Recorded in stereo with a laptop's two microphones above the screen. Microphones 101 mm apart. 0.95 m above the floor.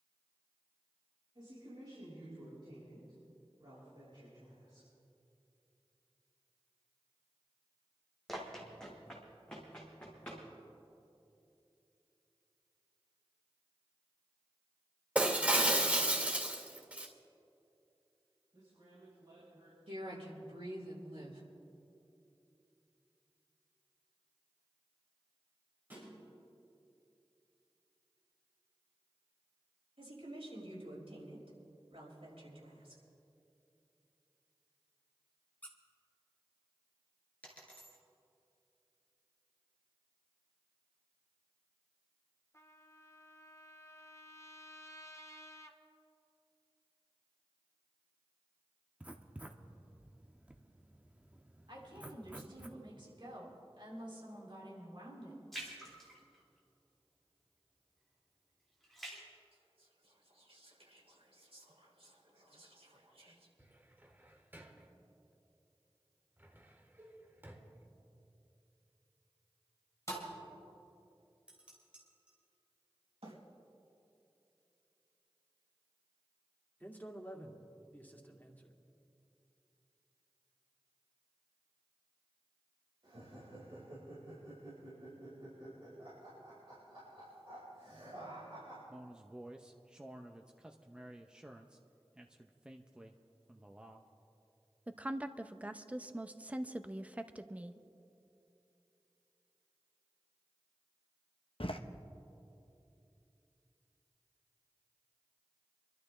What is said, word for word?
Has he commissioned you to obtain it? Ralph ventured to ask. Miss Graham has led her. Here I can breathe and live. Has he commissioned you to obtain it? Ralph ventured to ask. I can't understand what makes it go, unless someone got in and wound it. Endstone eleven, the assistant answered. Mona's voice, shorn of its customary assurance, answered faintly from the loft. The conduct of Augustus most sensibly affected me.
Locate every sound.
1.4 s a woman speaking: 55° right (ahead or behind), 5 m
8.3 s running footsteps: centre (ahead or behind), 1.9 m; by 10.4 s 15° left (ahead or behind), 4 m
15.2 s breaking glass: 15° right (ahead or behind), 2 m
18.5 s a man speaking: 45° right (ahead or behind), 4.5 m
19.9 s a woman speaking: 75° right (ahead or behind), 3.5 m
25.9 s a snare drum: 20° right (ahead or behind), 6 m
30.0 s a woman speaking: 75° right (ahead or behind), 5 m
35.6 s a squeak: 15° left (ahead or behind), 1.0 m
37.4 s a dropped coin: 15° left (ahead or behind), 3 m
42.5 s a trumpet: 30° left (ahead or behind), 0.8 m
49.0 s writing: 15° right (ahead or behind), 0.6 m
51.7 s a woman speaking: 50° right (ahead or behind), 3 m
55.5 s a splash: centre (ahead or behind), 2.5 m
59.5 s whispering: 70° right (ahead or behind), 3 m
63.6 s a cupboard door: 20° right (ahead or behind), 0.9 m
67.0 s a cowbell: 25° right (ahead or behind), 4.5 m
70.1 s a thud: 30° left (ahead or behind), 2.5 m
71.5 s dishes clattering: 10° right (ahead or behind), 3 m
73.2 s a bird: 80° right, 4.5 m
76.8 s a man speaking: 20° left (ahead or behind), 2 m
83.0 s laughter: 65° right (ahead or behind), 4.5 m
88.9 s a man speaking: 10° right (ahead or behind), 0.7 m
94.9 s a woman speaking: 15° right (ahead or behind), 0.8 m
101.6 s a door slam: 65° left (ahead or behind), 0.7 m